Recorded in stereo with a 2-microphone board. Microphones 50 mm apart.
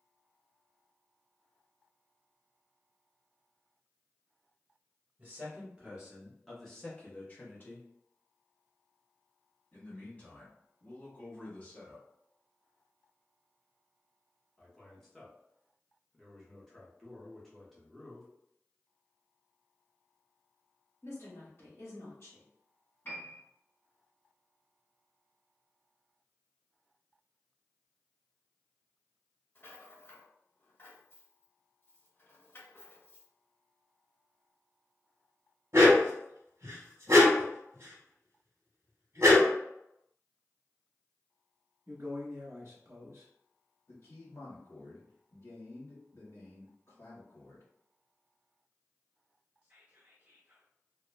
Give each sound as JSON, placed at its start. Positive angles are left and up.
{"t": 5.2, "sound": "a man speaking", "side_deg": -35, "distance_m": 1.0}
{"t": 9.7, "sound": "a man speaking", "side_deg": 25, "distance_m": 1.5}
{"t": 14.6, "sound": "a man speaking", "side_deg": 5, "distance_m": 0.9}
{"t": 21.0, "sound": "a woman speaking", "side_deg": 50, "distance_m": 1.4}
{"t": 23.1, "sound": "a piano", "side_deg": 40, "distance_m": 1.1}
{"t": 29.6, "sound": "a rattle", "side_deg": 45, "distance_m": 1.3}
{"t": 35.7, "sound": "a dog barking", "side_deg": -60, "distance_m": 0.8}
{"t": 41.9, "sound": "a man speaking", "side_deg": -50, "distance_m": 0.7}
{"t": 43.9, "sound": "a man speaking", "side_deg": 50, "distance_m": 1.5}
{"t": 49.6, "sound": "whispering", "side_deg": -25, "distance_m": 0.7}